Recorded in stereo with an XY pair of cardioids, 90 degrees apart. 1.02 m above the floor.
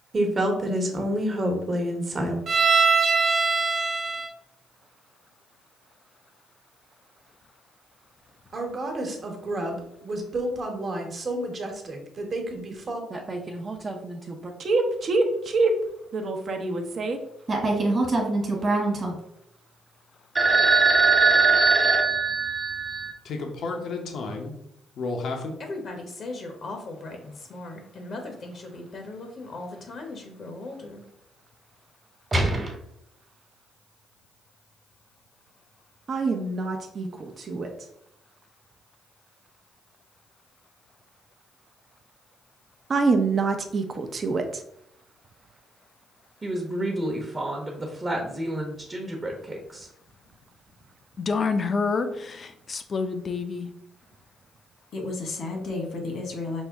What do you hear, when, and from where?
0.1 s a woman speaking: 40° right, 1.1 m
2.5 s a violin: 50° right, 0.7 m
8.5 s a woman speaking: 50° right, 1.1 m
13.1 s a woman speaking: 35° right, 0.6 m
14.6 s a woman speaking: 55° right, 0.7 m
17.5 s a woman speaking: 35° right, 1.5 m
20.4 s a phone ringing: 20° right, 1.1 m
23.2 s a man speaking: 65° left, 0.7 m
25.6 s a woman speaking: 55° left, 0.8 m
32.3 s a gunshot: 35° right, 1.2 m
36.1 s a woman speaking: 50° right, 0.6 m
42.9 s a woman speaking: 45° right, 0.6 m
46.4 s a woman speaking: 25° right, 0.9 m
51.2 s a woman speaking: 40° left, 0.5 m
54.9 s a woman speaking: 65° left, 1.3 m